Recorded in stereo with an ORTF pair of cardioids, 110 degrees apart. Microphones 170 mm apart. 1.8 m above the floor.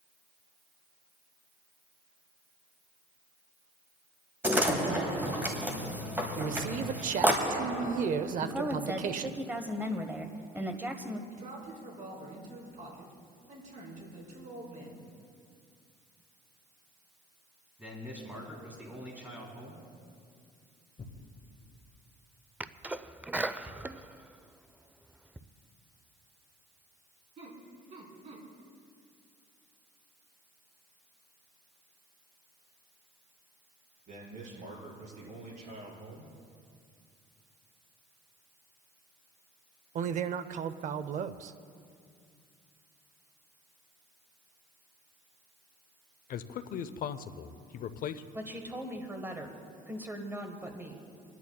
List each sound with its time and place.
4.4 s a door slam: 10° right, 2 m
6.4 s a man speaking: 50° right, 0.7 m
8.4 s a woman speaking: 10° right, 1.3 m
11.3 s a man speaking: 45° right, 4.5 m
17.8 s a man speaking: 10° right, 3.5 m
21.0 s tearing paper: 35° left, 1.6 m
22.6 s a sneeze: 10° right, 0.5 m
27.4 s laughter: 40° right, 4 m
34.1 s a man speaking: 50° right, 5 m
40.0 s a man speaking: 50° right, 0.6 m
46.3 s a man speaking: 55° left, 0.6 m
48.3 s a woman speaking: 15° right, 1.4 m